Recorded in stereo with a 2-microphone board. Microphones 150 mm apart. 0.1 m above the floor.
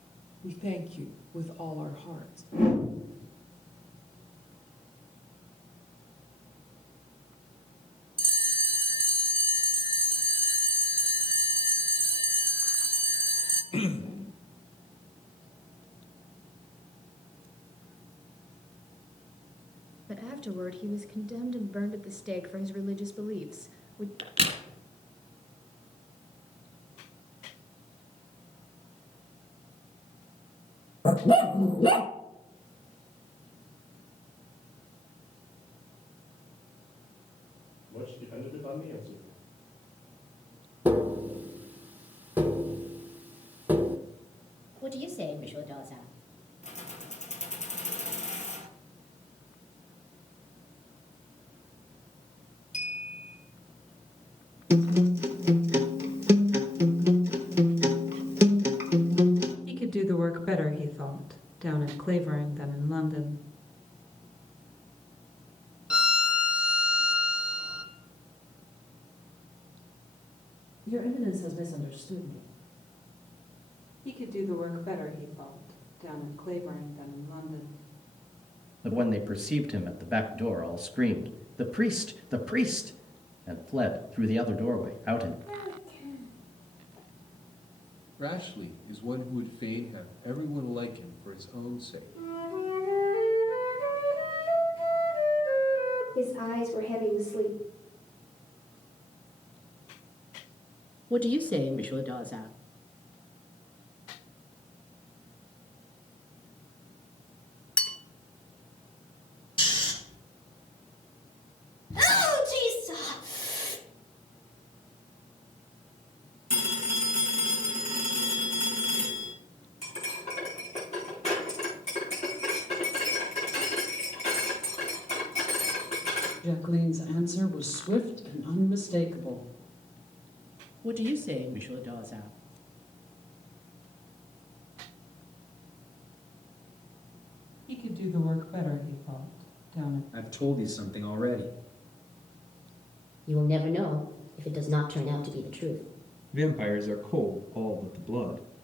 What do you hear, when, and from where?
0.4 s a woman speaking: 55° left (ahead or behind), 1.9 m
2.5 s a whoosh: 65° left (ahead or behind), 6 m
8.2 s a bell: 35° right (ahead or behind), 1.4 m
13.7 s throat clearing: 45° left (ahead or behind), 0.6 m
20.1 s a woman speaking: 5° right (ahead or behind), 1.2 m
24.2 s a crack: 40° right (ahead or behind), 1.8 m
31.1 s a dog barking: 40° left (ahead or behind), 0.7 m
37.9 s a man speaking: 60° left (ahead or behind), 5.5 m
40.9 s tapping: 15° right (ahead or behind), 0.9 m
44.8 s a woman speaking: 15° left (ahead or behind), 2.5 m
46.6 s keys jangling: 55° left (ahead or behind), 1.4 m
52.7 s a clink: 60° left (ahead or behind), 2.5 m
54.7 s a guitar: 15° right (ahead or behind), 1.0 m
59.7 s a woman speaking: 5° left (ahead or behind), 1.4 m
65.9 s a violin: 5° right (ahead or behind), 0.6 m
70.9 s a woman speaking: 65° left (ahead or behind), 3 m
74.0 s a woman speaking: 50° left (ahead or behind), 4.5 m
78.8 s a man speaking: 5° right (ahead or behind), 1.6 m
85.5 s a child speaking: 45° left (ahead or behind), 4 m
88.2 s a man speaking: 35° left (ahead or behind), 1.4 m
92.2 s a flute: 40° left (ahead or behind), 2 m
96.2 s a woman speaking: 45° left (ahead or behind), 4.5 m
101.1 s a woman speaking: 10° left (ahead or behind), 1.1 m
107.8 s a bell: 10° left (ahead or behind), 0.5 m
109.6 s snoring: 40° left (ahead or behind), 2.5 m
111.9 s a shout: 30° left (ahead or behind), 3.5 m
116.5 s a phone ringing: 80° left, 5 m
119.8 s cutlery clinking: 50° left (ahead or behind), 4.5 m
126.4 s a woman speaking: 55° left (ahead or behind), 3.5 m
130.8 s a woman speaking: 15° right (ahead or behind), 1.4 m
137.7 s a woman speaking: 40° left (ahead or behind), 3 m
140.1 s a man speaking: 30° left (ahead or behind), 1.7 m
143.3 s a woman speaking: 10° left (ahead or behind), 1.6 m
146.3 s a man speaking: 5° left (ahead or behind), 1.5 m